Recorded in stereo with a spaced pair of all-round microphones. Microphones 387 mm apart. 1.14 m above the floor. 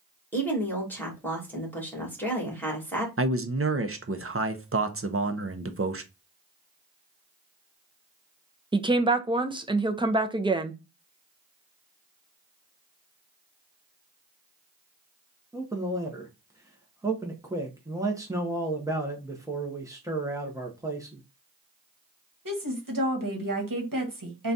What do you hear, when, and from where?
0.3 s a woman speaking: 5° left (ahead or behind), 1.8 m
3.2 s a man speaking: 35° right (ahead or behind), 0.6 m
8.7 s a woman speaking: 15° right (ahead or behind), 0.5 m
15.5 s a man speaking: 10° right (ahead or behind), 0.8 m
22.4 s a woman speaking: 55° right (ahead or behind), 1.2 m